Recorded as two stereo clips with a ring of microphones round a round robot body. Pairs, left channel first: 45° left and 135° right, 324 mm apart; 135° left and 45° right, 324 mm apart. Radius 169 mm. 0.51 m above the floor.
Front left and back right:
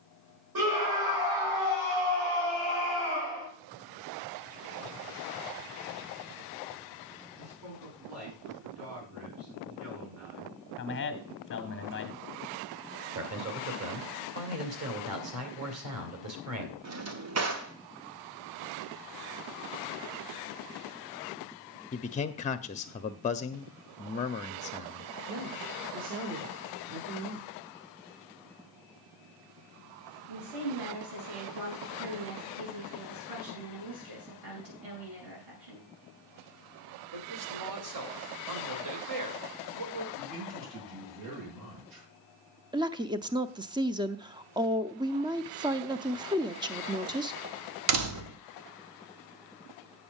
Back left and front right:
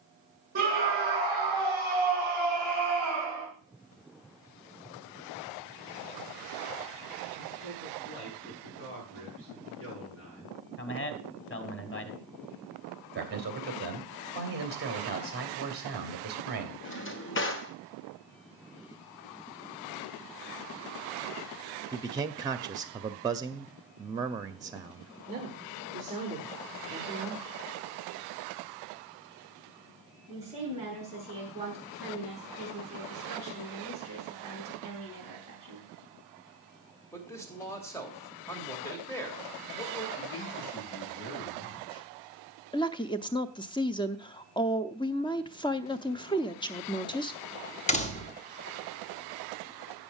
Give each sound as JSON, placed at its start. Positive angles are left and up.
{"t": 0.6, "sound": "a scream", "azimuth_deg": -110, "distance_m": 5.5}
{"t": 7.4, "sound": "a man speaking", "azimuth_deg": -175, "distance_m": 6.0}
{"t": 10.8, "sound": "a man speaking", "azimuth_deg": 90, "distance_m": 1.7}
{"t": 13.2, "sound": "a man speaking", "azimuth_deg": -100, "distance_m": 3.0}
{"t": 16.8, "sound": "a drawer", "azimuth_deg": -175, "distance_m": 1.2}
{"t": 21.9, "sound": "a man speaking", "azimuth_deg": 20, "distance_m": 0.7}
{"t": 25.3, "sound": "a woman speaking", "azimuth_deg": -110, "distance_m": 1.8}
{"t": 30.3, "sound": "a woman speaking", "azimuth_deg": -125, "distance_m": 6.0}
{"t": 37.1, "sound": "a man speaking", "azimuth_deg": -145, "distance_m": 2.5}
{"t": 40.2, "sound": "a man speaking", "azimuth_deg": -165, "distance_m": 7.0}
{"t": 42.7, "sound": "a woman speaking", "azimuth_deg": 180, "distance_m": 0.6}
{"t": 47.9, "sound": "a door slam", "azimuth_deg": -160, "distance_m": 1.1}